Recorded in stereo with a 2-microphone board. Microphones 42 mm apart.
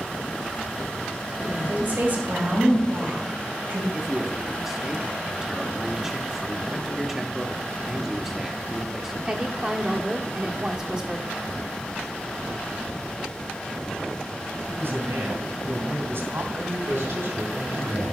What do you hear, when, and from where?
1.4 s a woman speaking: 45° right (ahead or behind), 2.5 m
3.9 s a man speaking: 10° right (ahead or behind), 1.3 m
9.2 s a woman speaking: 25° right (ahead or behind), 1.3 m
14.7 s a man speaking: 70° right (ahead or behind), 2.5 m
16.5 s a man speaking: 80° right, 4 m